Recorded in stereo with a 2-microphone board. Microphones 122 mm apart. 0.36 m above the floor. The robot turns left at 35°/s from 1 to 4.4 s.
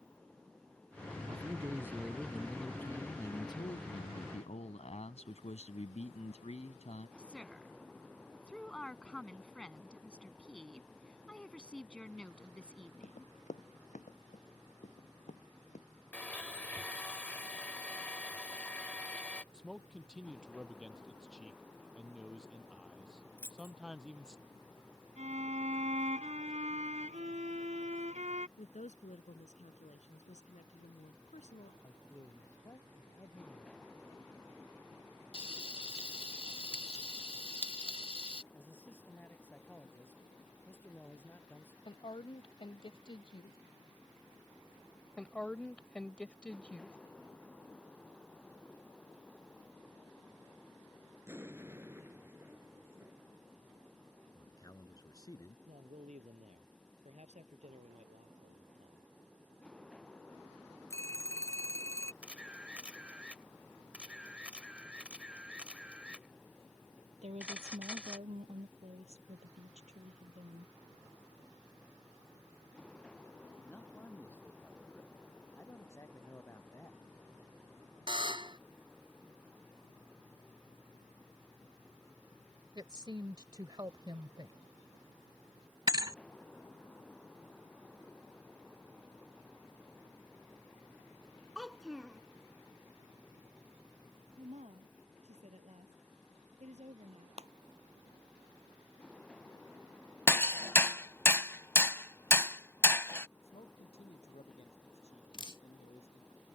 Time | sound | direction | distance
1.3 | a man speaking | 145° right | ?
7.2 | a woman speaking | 10° left (ahead or behind) | ?
13.0 | running footsteps | 70° left (ahead or behind) | ?
16.1 | a blender | 10° left (ahead or behind) | ?
19.5 | a man speaking | 5° right (ahead or behind) | ?
23.4 | keys jangling | 15° left (ahead or behind) | ?
25.2 | a violin | 70° right (ahead or behind) | ?
28.6 | a woman speaking | 75° left (ahead or behind) | ?
31.8 | a man speaking | 25° left (ahead or behind) | ?
35.3 | frying | 55° left (ahead or behind) | ?
38.5 | a man speaking | 15° left (ahead or behind) | ?
41.9 | a woman speaking | 50° left (ahead or behind) | ?
45.2 | a woman speaking | 10° left (ahead or behind) | ?
51.3 | an explosion | 20° right (ahead or behind) | ?
54.4 | a man speaking | 30° left (ahead or behind) | ?
55.7 | a man speaking | 70° right (ahead or behind) | ?
60.9 | a phone ringing | 25° left (ahead or behind) | ?
62.2 | a camera shutter | 10° right (ahead or behind) | ?
67.2 | a woman speaking | 60° right (ahead or behind) | ?
73.7 | a man speaking | 15° left (ahead or behind) | ?
75.6 | a man speaking | 25° left (ahead or behind) | ?
78.1 | a buzzer | 40° right (ahead or behind) | ?
82.8 | a woman speaking | 35° right (ahead or behind) | ?
85.9 | a thud | 35° right (ahead or behind) | ?
91.5 | a child speaking | centre (ahead or behind) | ?
94.4 | a woman speaking | 65° right (ahead or behind) | ?
97.4 | a clap | 60° right (ahead or behind) | ?
100.3 | hammering | 20° left (ahead or behind) | ?
103.4 | a man speaking | 55° left (ahead or behind) | ?
105.3 | dripping | 40° left (ahead or behind) | ?